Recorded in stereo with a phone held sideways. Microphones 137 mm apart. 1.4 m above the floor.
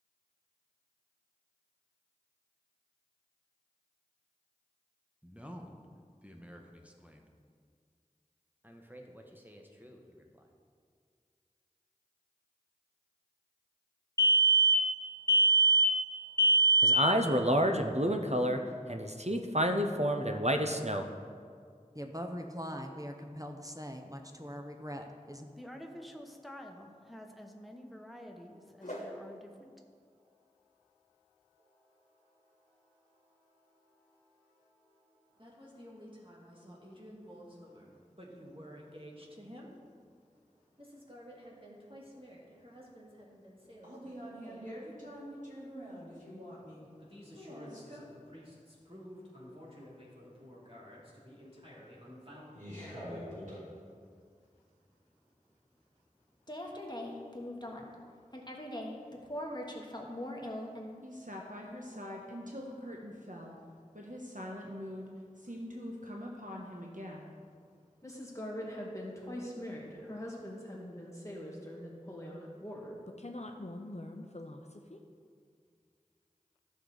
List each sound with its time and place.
5.2 s a man speaking: 10° right (ahead or behind), 0.9 m
8.6 s a man speaking: 15° right (ahead or behind), 1.0 m
14.2 s a fire alarm: 20° left (ahead or behind), 1.1 m
16.8 s a man speaking: 55° right (ahead or behind), 0.7 m
21.9 s a woman speaking: 25° right (ahead or behind), 0.7 m
25.6 s a woman speaking: centre (ahead or behind), 0.9 m
28.8 s a whoosh: 75° left (ahead or behind), 1.9 m
35.4 s a woman speaking: 35° right (ahead or behind), 2 m
38.2 s a woman speaking: 45° right (ahead or behind), 1.3 m
40.8 s a woman speaking: 40° right (ahead or behind), 1.8 m
43.8 s a woman speaking: 70° right (ahead or behind), 3.5 m
47.0 s a man speaking: 45° right (ahead or behind), 2.5 m
52.5 s a man speaking: 70° right (ahead or behind), 3.5 m
56.5 s a woman speaking: 35° left (ahead or behind), 1.4 m
61.0 s a woman speaking: 70° right (ahead or behind), 0.9 m
68.0 s a woman speaking: 25° left (ahead or behind), 1.8 m
73.1 s a woman speaking: 55° left (ahead or behind), 0.6 m